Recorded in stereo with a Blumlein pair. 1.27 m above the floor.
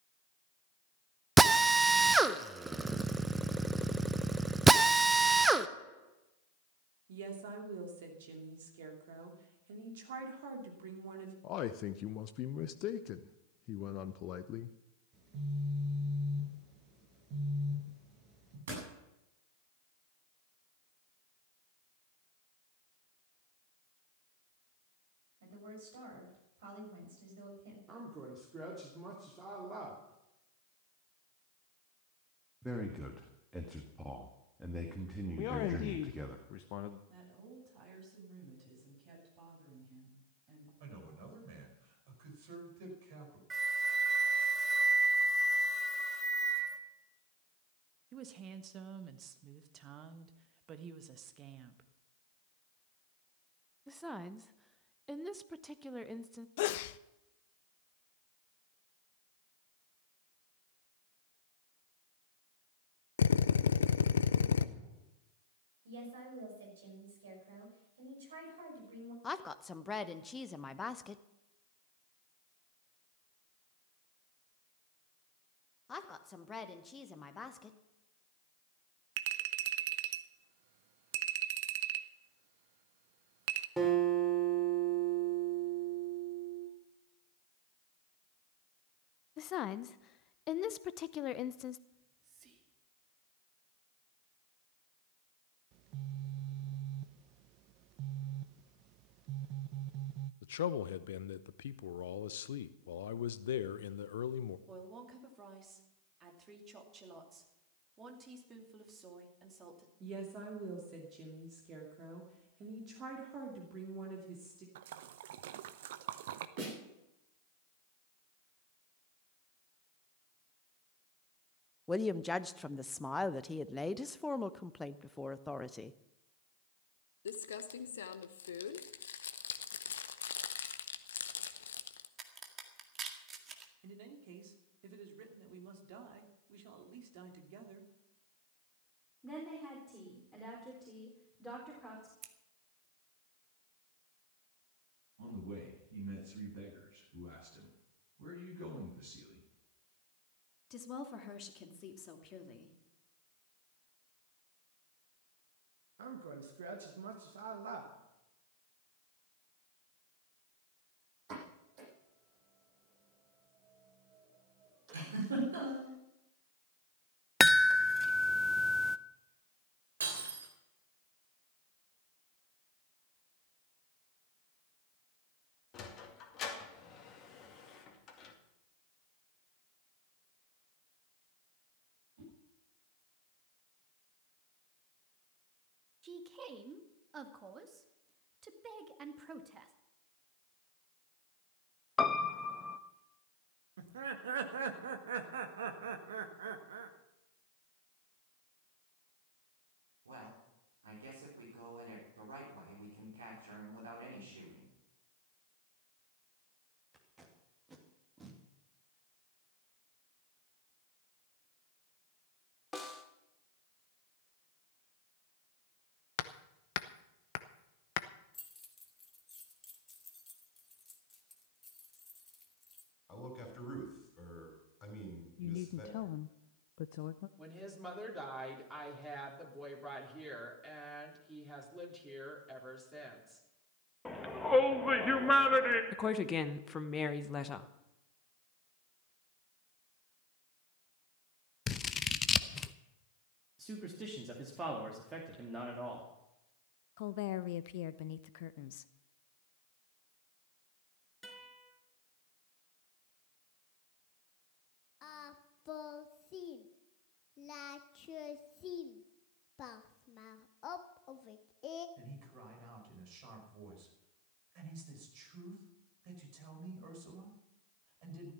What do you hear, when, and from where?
1.4 s a drill: 10° right, 0.7 m
7.1 s a woman speaking: 55° right, 3 m
11.4 s a man speaking: 35° left, 0.8 m
15.1 s a phone buzzing: 35° right, 6.5 m
18.7 s a door slam: 60° right, 8 m
25.4 s a woman speaking: 60° right, 6.5 m
27.9 s a man speaking: 25° right, 3 m
32.6 s a man speaking: 5° right, 1.8 m
35.4 s a man speaking: 45° left, 0.9 m
37.1 s a woman speaking: 40° right, 9.5 m
40.8 s a man speaking: 50° right, 5 m
43.5 s a flute: 20° right, 1.6 m
48.1 s a woman speaking: 30° right, 1.4 m
53.9 s a woman speaking: 5° right, 1.0 m
56.6 s a sneeze: 50° left, 0.7 m
63.2 s a drill: 70° left, 0.5 m
65.8 s a woman speaking: 65° right, 5.5 m
69.2 s a woman speaking: 15° left, 1.0 m
75.9 s a woman speaking: 15° left, 1.5 m
79.2 s a clink: 50° right, 0.6 m
83.8 s a guitar: 10° right, 4.5 m
89.4 s a woman speaking: 35° left, 0.7 m
91.9 s whispering: 25° right, 2 m
95.7 s a phone buzzing: 40° right, 0.5 m
100.4 s a man speaking: 60° left, 0.8 m
104.7 s a woman speaking: 25° right, 3 m
110.0 s a woman speaking: 30° right, 2.5 m
114.8 s a splash: 55° right, 0.7 m
116.6 s a snare drum: 50° right, 9.5 m
121.9 s a woman speaking: 5° left, 0.8 m
127.2 s crumpling: 65° left, 0.9 m
132.2 s a crack: 25° right, 1.9 m
133.8 s a man speaking: 50° right, 2.5 m
139.2 s a woman speaking: 5° right, 4.5 m
142.2 s scissors: 40° right, 1.0 m
145.2 s a man speaking: 60° right, 9.5 m
150.7 s a woman speaking: 30° left, 2 m
156.0 s a man speaking: 60° right, 1.7 m
161.3 s a pop: 40° right, 9 m
164.9 s a giggle: 70° right, 5 m
167.4 s a chime: 5° left, 0.7 m
170.0 s breaking glass: 70° right, 3 m
175.7 s a sliding door: 30° left, 2.5 m
182.2 s a whoosh: 60° right, 7.5 m
186.0 s a woman speaking: 20° right, 1.6 m
192.0 s a piano: 15° left, 1.1 m
193.8 s laughter: 65° right, 1.6 m
200.1 s a man speaking: 70° right, 4.5 m
206.9 s tape being pulled: 15° right, 2.5 m
212.7 s a snare drum: 10° left, 1.9 m
216.2 s hammering: 50° left, 0.9 m
218.3 s keys jangling: 10° left, 2.5 m
223.1 s a man speaking: 25° left, 4 m
225.4 s a woman speaking: 50° left, 0.5 m
227.4 s a woman speaking: 10° right, 4 m
234.1 s a shout: 5° left, 2 m
235.9 s a woman speaking: 20° left, 1.0 m
241.7 s scissors: 20° left, 0.7 m
243.6 s a man speaking: 20° right, 2.5 m
247.0 s a woman speaking: 50° left, 0.8 m
251.2 s a guitar: 5° right, 4.5 m
255.0 s singing: 35° left, 1.1 m
262.0 s a man speaking: 45° right, 5.5 m